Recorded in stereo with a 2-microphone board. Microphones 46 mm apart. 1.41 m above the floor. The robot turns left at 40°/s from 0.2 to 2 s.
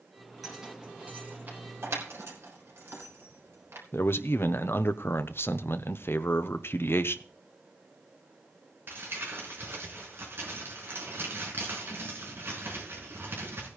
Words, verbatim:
There was even an undercurrent of sentiment in favor of repudiation.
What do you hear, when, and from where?
0.4 s keys jangling: centre (ahead or behind), 3.5 m; by 3.8 s 60° right (ahead or behind), 3.5 m
3.9 s a man speaking: 55° left (ahead or behind), 0.9 m
8.9 s crumpling: 60° right (ahead or behind), 5.5 m